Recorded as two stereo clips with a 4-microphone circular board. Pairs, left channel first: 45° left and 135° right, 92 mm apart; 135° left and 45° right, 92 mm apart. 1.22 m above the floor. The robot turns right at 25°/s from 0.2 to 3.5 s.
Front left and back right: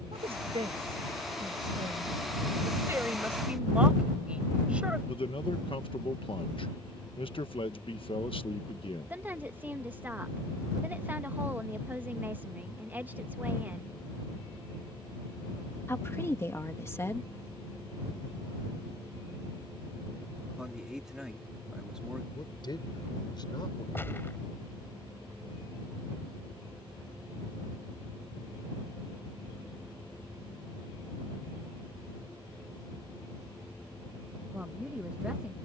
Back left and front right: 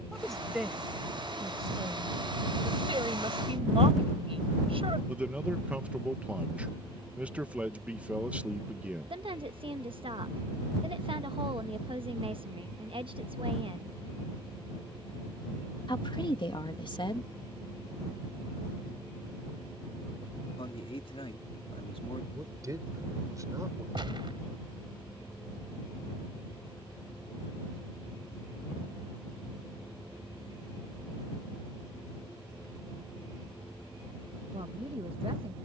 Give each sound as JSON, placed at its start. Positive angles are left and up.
{"t": 0.1, "sound": "a woman speaking", "azimuth_deg": -140}
{"t": 5.1, "sound": "a man speaking", "azimuth_deg": 30}
{"t": 9.1, "sound": "a woman speaking", "azimuth_deg": -65}
{"t": 15.9, "sound": "a woman speaking", "azimuth_deg": 105}
{"t": 20.6, "sound": "a man speaking", "azimuth_deg": 140}
{"t": 22.3, "sound": "a man speaking", "azimuth_deg": 5}
{"t": 23.9, "sound": "a gunshot", "azimuth_deg": -20}
{"t": 34.5, "sound": "a woman speaking", "azimuth_deg": -60}